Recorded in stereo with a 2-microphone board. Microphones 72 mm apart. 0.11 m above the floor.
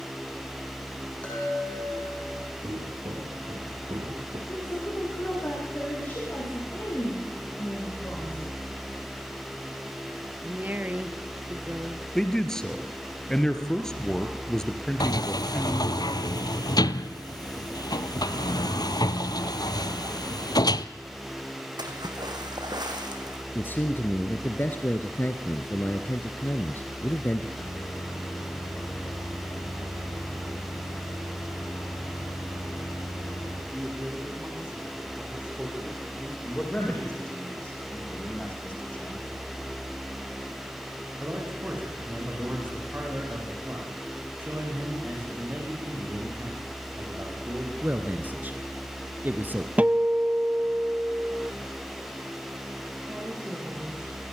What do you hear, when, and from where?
1.2 s a chime: 20° left (ahead or behind), 6.5 m
2.6 s footsteps: 55° right (ahead or behind), 4.5 m; by 4.4 s 70° right (ahead or behind), 4.5 m
4.5 s a woman speaking: 25° left (ahead or behind), 7.5 m
10.4 s a woman speaking: 25° right (ahead or behind), 1.8 m
12.2 s a man speaking: 10° left (ahead or behind), 2 m
15.0 s a sliding door: 70° left (ahead or behind), 0.7 m
21.8 s a splash: 75° right (ahead or behind), 3 m
23.6 s a man speaking: 30° left (ahead or behind), 1.4 m
27.6 s a microwave: 75° left (ahead or behind), 7 m
33.7 s a man speaking: 15° right (ahead or behind), 7 m
36.5 s a man speaking: 15° left (ahead or behind), 8 m
41.2 s a man speaking: 25° right (ahead or behind), 8.5 m
47.8 s a man speaking: 25° right (ahead or behind), 1.4 m
49.8 s a guitar: 20° right (ahead or behind), 0.7 m
53.1 s a woman speaking: 15° right (ahead or behind), 9.5 m